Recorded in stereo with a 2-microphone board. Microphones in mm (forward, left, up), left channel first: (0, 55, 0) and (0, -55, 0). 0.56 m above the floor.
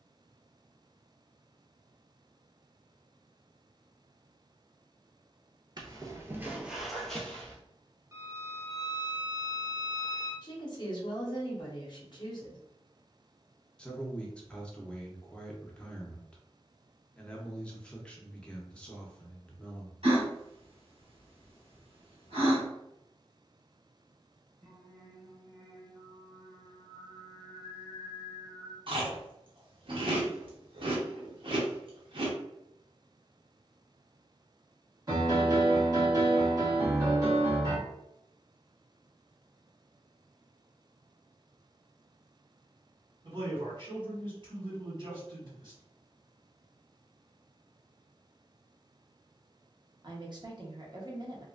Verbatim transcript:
She can see as well as anybody if she chooses. Several weeks passed away in quiet retirement, and Emily's affliction began to soften into mellow. The play of our children is too little adjusted to this. I'm expecting her every minute.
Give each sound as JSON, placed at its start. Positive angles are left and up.
{"t": 5.8, "sound": "footsteps", "side_deg": -40, "distance_m": 0.6}
{"t": 8.1, "sound": "a violin", "side_deg": -30, "distance_m": 0.8}
{"t": 10.4, "sound": "a woman speaking", "side_deg": 40, "distance_m": 1.1}
{"t": 13.8, "sound": "a man speaking", "side_deg": 10, "distance_m": 0.7}
{"t": 20.0, "sound": "a gasp", "side_deg": -60, "distance_m": 1.5}
{"t": 24.6, "sound": "singing", "side_deg": -20, "distance_m": 1.7}
{"t": 28.9, "sound": "chewing", "side_deg": -50, "distance_m": 0.9}
{"t": 35.1, "sound": "a piano", "side_deg": -35, "distance_m": 1.3}
{"t": 43.2, "sound": "a man speaking", "side_deg": -45, "distance_m": 1.8}
{"t": 50.0, "sound": "a woman speaking", "side_deg": -40, "distance_m": 0.8}